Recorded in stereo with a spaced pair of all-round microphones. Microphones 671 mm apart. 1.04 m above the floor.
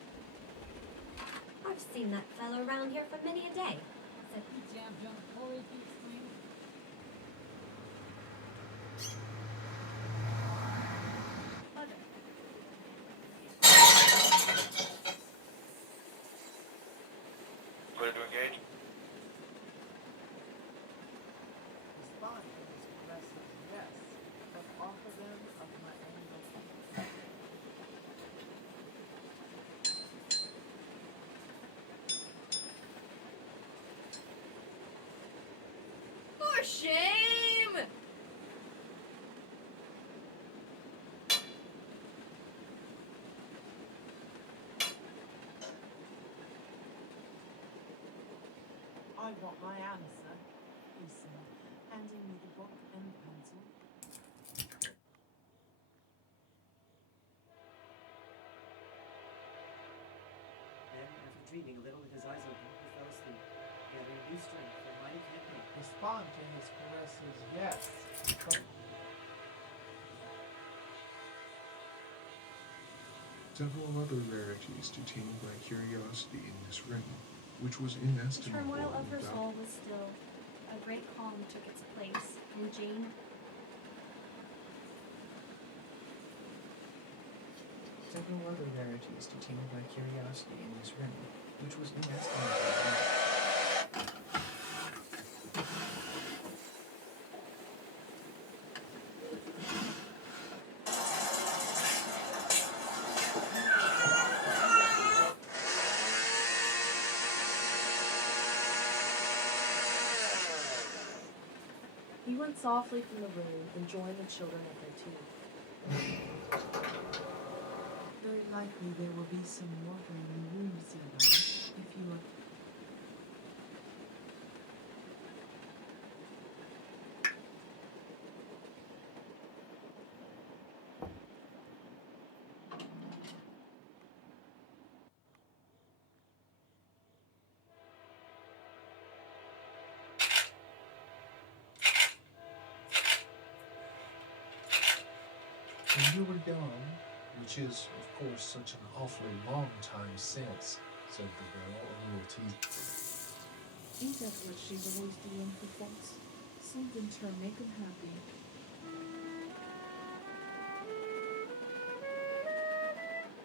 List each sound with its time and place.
0.1 s footsteps: 55° left (ahead or behind), 1.7 m; by 1.5 s 15° left (ahead or behind), 1.2 m
1.6 s a woman speaking: 70° left (ahead or behind), 1.1 m
4.5 s a man speaking: 15° right (ahead or behind), 0.8 m
7.0 s a bird: 25° left (ahead or behind), 1.0 m
11.7 s a woman speaking: 80° left, 1.5 m
13.6 s breaking glass: 10° left (ahead or behind), 0.9 m
17.9 s a man speaking: 60° right (ahead or behind), 0.6 m
21.9 s a woman speaking: 20° left (ahead or behind), 0.9 m
26.5 s a cupboard door: 15° right (ahead or behind), 0.7 m
29.8 s tapping: 50° left (ahead or behind), 1.4 m
36.4 s a shout: 60° left (ahead or behind), 0.7 m
41.3 s hammering: centre (ahead or behind), 0.8 m
45.6 s a cowbell: 75° left (ahead or behind), 1.7 m
49.2 s a woman speaking: 80° left, 1.5 m
54.0 s a crack: 65° left (ahead or behind), 0.6 m
60.9 s a man speaking: 35° left (ahead or behind), 1.4 m
65.7 s a woman speaking: 25° left (ahead or behind), 1.1 m
67.7 s a crack: 70° left (ahead or behind), 1.1 m
73.5 s a man speaking: 20° left (ahead or behind), 0.9 m
78.4 s a woman speaking: 25° left (ahead or behind), 1.3 m
82.1 s chopping: 65° left (ahead or behind), 1.7 m
88.1 s a man speaking: 60° left (ahead or behind), 1.2 m
92.0 s a hair dryer: 45° left (ahead or behind), 1.1 m
93.9 s a drawer: 5° left (ahead or behind), 0.8 m
100.9 s a baby crying: 50° left (ahead or behind), 1.4 m
105.4 s a blender: 5° left (ahead or behind), 0.6 m
112.3 s a woman speaking: 5° left (ahead or behind), 0.9 m
115.8 s a sliding door: 60° left (ahead or behind), 0.8 m
118.2 s a woman speaking: 25° right (ahead or behind), 0.8 m
121.2 s a bird: 20° left (ahead or behind), 0.9 m
127.2 s a pop: 30° left (ahead or behind), 0.5 m
131.0 s knocking: centre (ahead or behind), 0.5 m
132.5 s a drawer: 20° left (ahead or behind), 1.0 m
140.2 s a camera shutter: 15° right (ahead or behind), 0.9 m
145.9 s a man speaking: 70° left (ahead or behind), 1.5 m
152.6 s a running tap: 80° left, 0.6 m
154.0 s a woman speaking: 15° left (ahead or behind), 0.8 m
158.8 s a flute: 55° right (ahead or behind), 0.9 m